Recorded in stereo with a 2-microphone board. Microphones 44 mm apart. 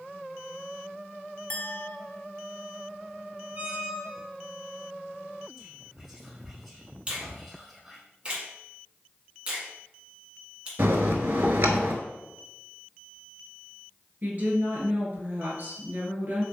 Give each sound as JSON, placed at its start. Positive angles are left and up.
{"t": 1.5, "sound": "a clink", "side_deg": 50, "distance_m": 1.3}
{"t": 3.5, "sound": "a squeak", "side_deg": -40, "distance_m": 0.7}
{"t": 5.6, "sound": "whispering", "side_deg": -5, "distance_m": 1.2}
{"t": 7.1, "sound": "a finger snap", "side_deg": -25, "distance_m": 1.1}
{"t": 10.8, "sound": "a bell", "side_deg": -60, "distance_m": 0.6}
{"t": 14.2, "sound": "a woman speaking", "side_deg": -45, "distance_m": 1.7}